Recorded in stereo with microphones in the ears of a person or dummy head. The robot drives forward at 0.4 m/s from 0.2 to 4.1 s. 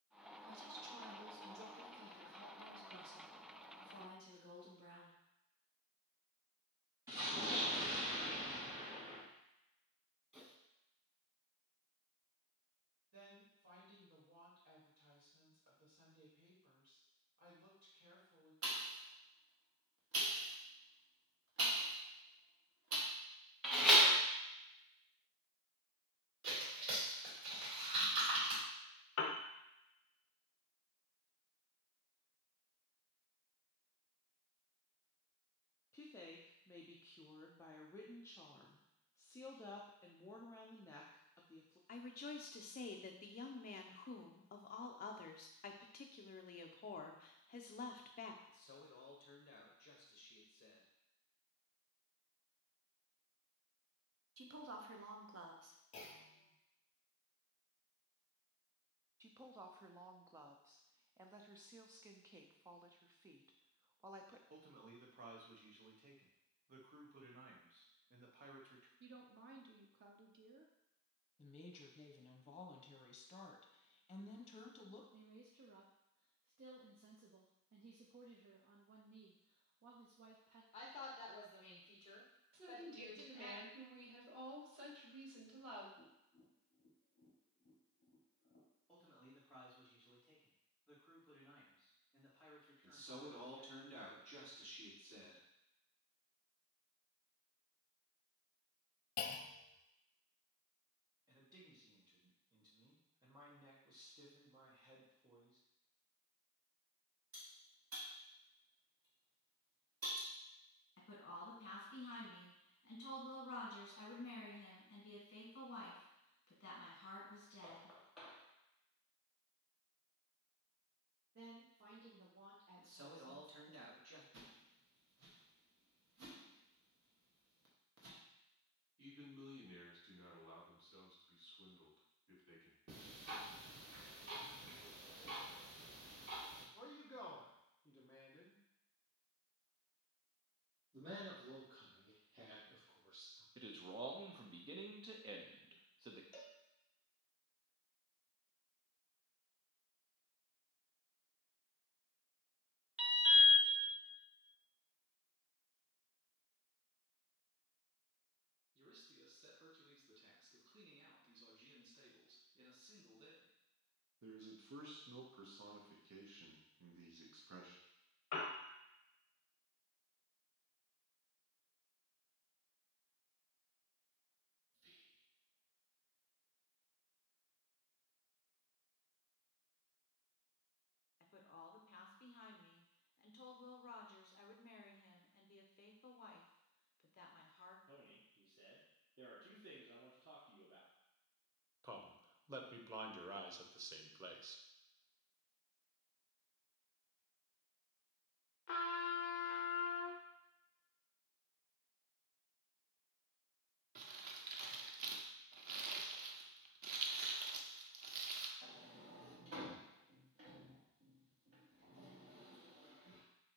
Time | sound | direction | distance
0.4 | a woman speaking | 50° right (ahead or behind) | 1.9 m
7.1 | an explosion | 15° right (ahead or behind) | 1.0 m
10.3 | a whoosh | 5° right (ahead or behind) | 0.9 m
13.1 | a woman speaking | 60° right (ahead or behind) | 1.7 m
18.6 | a pop | 85° right | 1.2 m
23.6 | a door slam | centre (ahead or behind) | 0.8 m
26.4 | tearing paper | 60° right (ahead or behind) | 2.5 m
29.2 | a piano | 65° left (ahead or behind) | 0.6 m
35.9 | a woman speaking | 15° left (ahead or behind) | 0.5 m
41.9 | a woman speaking | 40° left (ahead or behind) | 0.6 m
48.4 | a man speaking | 50° left (ahead or behind) | 1.0 m
54.4 | a woman speaking | 80° right | 0.9 m
55.9 | a clunk | 40° left (ahead or behind) | 1.1 m
59.2 | a woman speaking | 15° right (ahead or behind) | 0.5 m
64.5 | a man speaking | 50° right (ahead or behind) | 0.9 m
69.0 | a woman speaking | 55° right (ahead or behind) | 0.6 m
71.4 | a woman speaking | 30° left (ahead or behind) | 0.6 m
75.1 | a woman speaking | 60° right (ahead or behind) | 0.6 m
80.7 | a woman speaking | 35° left (ahead or behind) | 1.2 m
82.5 | a woman speaking | 60° right (ahead or behind) | 2.5 m
86.0 | tapping | 50° left (ahead or behind) | 1.4 m
88.9 | a man speaking | 5° left (ahead or behind) | 1.9 m
92.8 | a man speaking | 75° right (ahead or behind) | 2 m
99.2 | a clunk | 60° left (ahead or behind) | 0.5 m
101.3 | a man speaking | 20° right (ahead or behind) | 1.0 m
107.3 | a crack | 65° right (ahead or behind) | 2 m
111.0 | a woman speaking | 55° left (ahead or behind) | 1.7 m
117.6 | knocking | centre (ahead or behind) | 1.2 m
121.3 | a woman speaking | 60° right (ahead or behind) | 1.1 m
122.8 | a man speaking | 80° right | 1.4 m
124.3 | a whoosh | 85° right | 1.2 m
129.0 | a man speaking | 80° right | 1.9 m
132.9 | ticking | 65° right (ahead or behind) | 2 m
136.7 | a man speaking | 15° left (ahead or behind) | 1.0 m
140.9 | a man speaking | 35° right (ahead or behind) | 2.5 m
143.6 | a man speaking | 30° right (ahead or behind) | 0.6 m
146.3 | a cowbell | 10° left (ahead or behind) | 0.8 m
153.0 | an alarm | 15° right (ahead or behind) | 0.6 m
158.8 | a man speaking | 30° right (ahead or behind) | 1.8 m
164.2 | a man speaking | 70° right (ahead or behind) | 0.7 m
168.3 | a piano | 50° left (ahead or behind) | 1.2 m
174.7 | whispering | 40° right (ahead or behind) | 2 m
181.2 | a woman speaking | 45° left (ahead or behind) | 0.7 m
187.9 | a man speaking | 55° right (ahead or behind) | 0.9 m
191.8 | a man speaking | 15° right (ahead or behind) | 0.6 m
198.7 | a trumpet | 65° left (ahead or behind) | 0.7 m
203.9 | crumpling | 45° right (ahead or behind) | 0.7 m
208.6 | a sliding door | 40° right (ahead or behind) | 1.0 m